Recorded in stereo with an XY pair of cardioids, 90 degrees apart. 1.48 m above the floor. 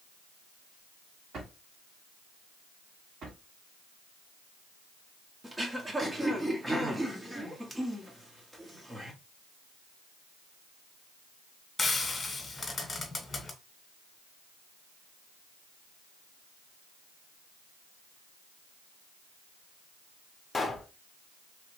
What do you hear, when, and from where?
1.3 s a drawer: 65° right, 2.0 m
5.4 s throat clearing: 20° right, 1.1 m
11.8 s frying: 30° left, 1.4 m
20.5 s a pop: 30° left, 0.8 m